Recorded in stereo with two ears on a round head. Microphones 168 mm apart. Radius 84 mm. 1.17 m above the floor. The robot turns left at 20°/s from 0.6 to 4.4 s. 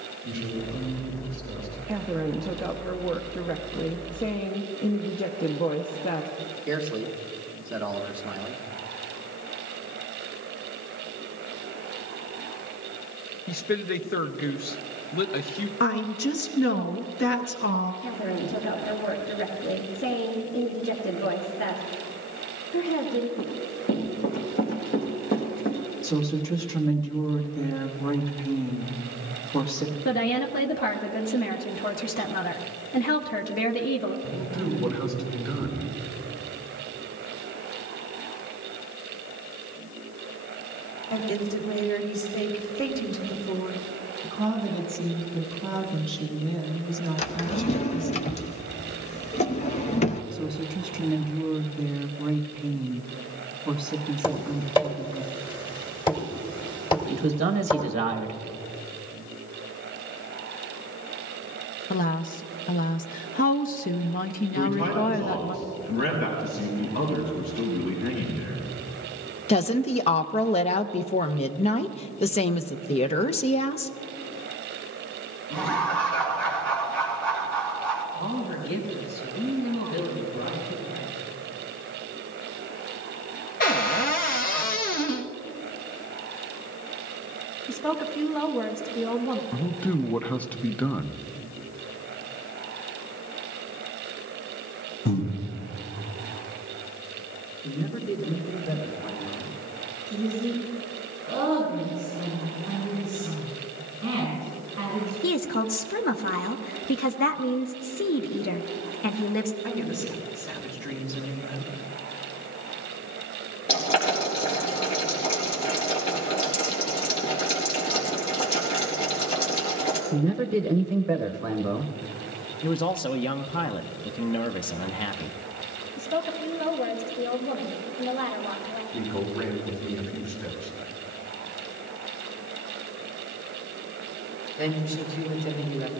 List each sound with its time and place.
0.2 s a man speaking: 55° right (ahead or behind), 4 m; by 1.8 s 35° right (ahead or behind), 4 m
1.9 s a woman speaking: 165° right, 0.7 m; by 6.3 s 145° left, 0.7 m
6.7 s a man speaking: 5° right (ahead or behind), 1.3 m
13.5 s a man speaking: 50° left (ahead or behind), 0.6 m
15.8 s a woman speaking: 55° left (ahead or behind), 0.9 m
18.0 s a woman speaking: 70° left (ahead or behind), 1.9 m
23.4 s running footsteps: 45° left (ahead or behind), 4 m; by 25.8 s 50° left (ahead or behind), 2.5 m
26.0 s a woman speaking: 20° left (ahead or behind), 1.4 m
30.1 s a woman speaking: 50° left (ahead or behind), 0.9 m
34.2 s a man speaking: centre (ahead or behind), 4.5 m
41.1 s a woman speaking: 20° left (ahead or behind), 2.5 m
44.2 s a woman speaking: 30° right (ahead or behind), 6.5 m
47.2 s a drawer: 35° left (ahead or behind), 0.5 m
50.3 s a woman speaking: 5° right (ahead or behind), 1.2 m
54.2 s tapping: 30° left (ahead or behind), 2.0 m
57.1 s a man speaking: 40° right (ahead or behind), 1.2 m
61.9 s a woman speaking: 45° left (ahead or behind), 0.6 m
64.5 s a man speaking: 70° left (ahead or behind), 3 m
69.5 s a woman speaking: 35° left (ahead or behind), 0.5 m
75.5 s laughter: 10° left (ahead or behind), 6 m
78.2 s a man speaking: 60° left (ahead or behind), 5.5 m
83.6 s a cupboard door: 50° left (ahead or behind), 1.0 m
87.7 s a woman speaking: 5° left (ahead or behind), 1.4 m
89.5 s a man speaking: 10° left (ahead or behind), 0.5 m
95.0 s breathing: 50° left (ahead or behind), 1.7 m
97.6 s a man speaking: 35° left (ahead or behind), 1.5 m
100.1 s a woman speaking: 20° right (ahead or behind), 6.5 m
105.2 s a woman speaking: 50° left (ahead or behind), 0.9 m
109.6 s a woman speaking: 15° left (ahead or behind), 5.5 m
113.7 s boiling: 30° left (ahead or behind), 4 m
120.1 s a man speaking: 15° right (ahead or behind), 0.7 m
122.6 s a man speaking: 25° left (ahead or behind), 0.5 m
126.0 s a woman speaking: 60° left (ahead or behind), 1.9 m
128.9 s a man speaking: 10° left (ahead or behind), 6 m
134.6 s a man speaking: 50° left (ahead or behind), 4.5 m